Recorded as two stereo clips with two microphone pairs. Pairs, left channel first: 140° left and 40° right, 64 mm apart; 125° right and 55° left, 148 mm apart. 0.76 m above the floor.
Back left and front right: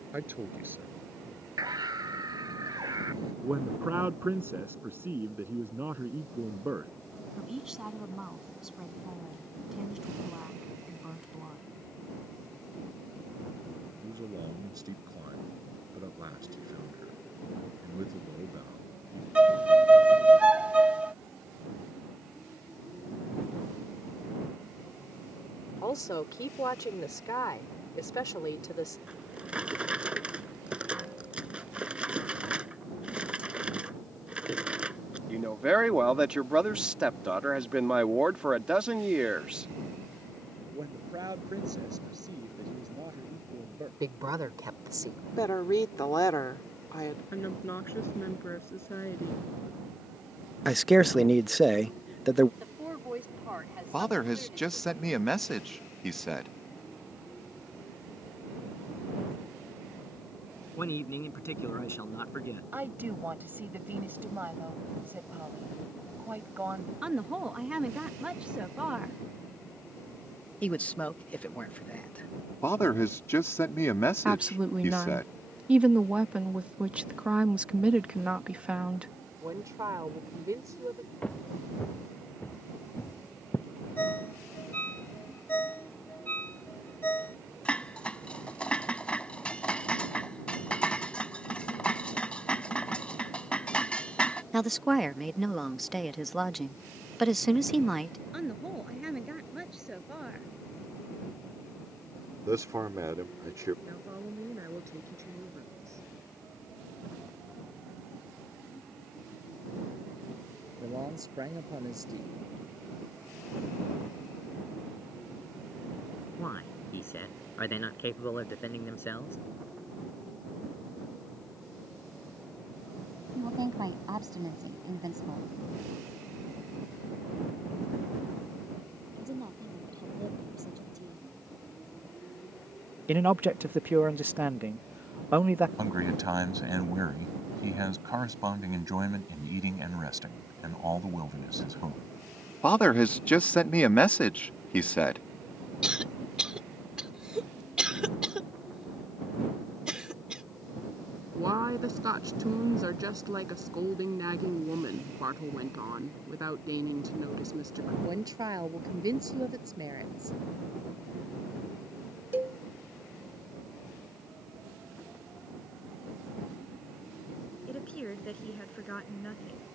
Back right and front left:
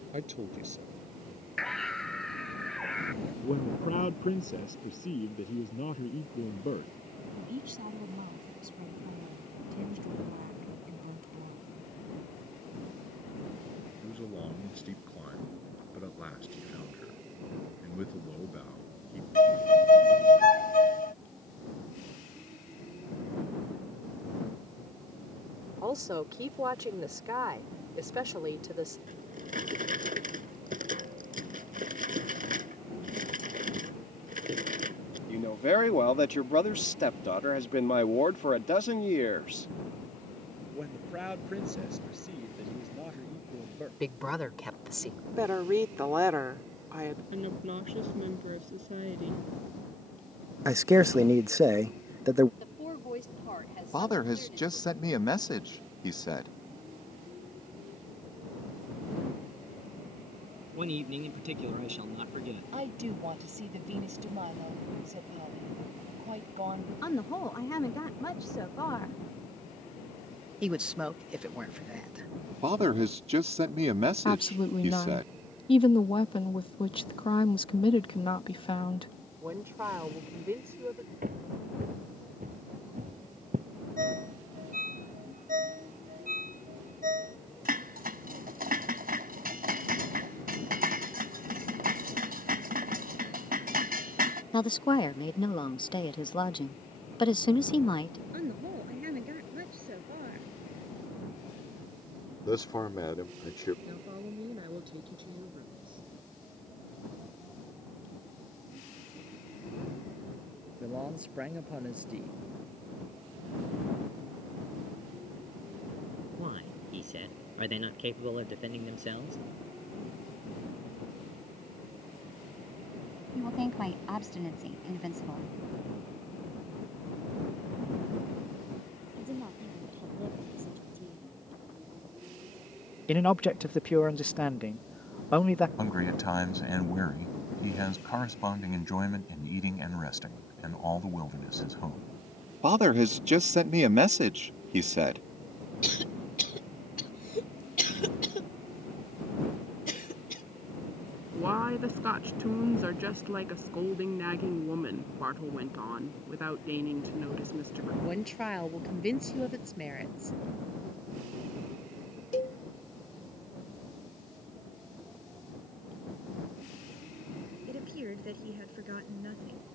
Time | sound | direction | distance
0.1 | a man speaking | 15° left | ?
1.6 | a scream | 40° right | ?
3.4 | a man speaking | 95° right | ?
7.4 | a woman speaking | 40° left | ?
14.0 | a man speaking | 40° right | ?
19.4 | a violin | 110° right | ?
25.8 | a woman speaking | 120° left | ?
29.1 | a drawer | 35° left | ?
35.3 | a man speaking | 115° right | ?
40.7 | a man speaking | 30° right | ?
44.0 | a woman speaking | 35° right | ?
45.4 | a woman speaking | 125° left | ?
47.3 | a woman speaking | 90° left | ?
50.6 | a man speaking | 55° left | ?
52.6 | a woman speaking | 100° right | ?
53.9 | a man speaking | 145° right | ?
60.8 | a man speaking | 90° left | ?
62.7 | a woman speaking | 20° left | ?
67.0 | a woman speaking | 95° right | ?
70.6 | a man speaking | 125° left | ?
72.6 | a man speaking | 95° left | ?
74.2 | a woman speaking | 100° right | ?
79.4 | a woman speaking | 15° right | ?
81.2 | footsteps | 70° left | ?
84.0 | a ringtone | 80° left | ?
87.7 | dishes clattering | 65° left | ?
94.5 | a woman speaking | 135° right | ?
98.3 | a woman speaking | 40° left | ?
102.5 | a man speaking | 65° right | ?
103.8 | a woman speaking | straight ahead | ?
110.8 | a man speaking | 25° right | ?
116.4 | a man speaking | 90° left | ?
123.3 | a woman speaking | 35° right | ?
129.2 | a woman speaking | 20° right | ?
133.1 | a man speaking | 50° right | ?
135.8 | a man speaking | 60° right | ?
142.6 | a man speaking | 75° left | ?
145.8 | a cough | 115° right | ?
151.3 | a woman speaking | 20° right | ?
158.0 | a woman speaking | 35° right | ?
162.3 | a cowbell | 95° right | ?
167.7 | a woman speaking | 65° left | ?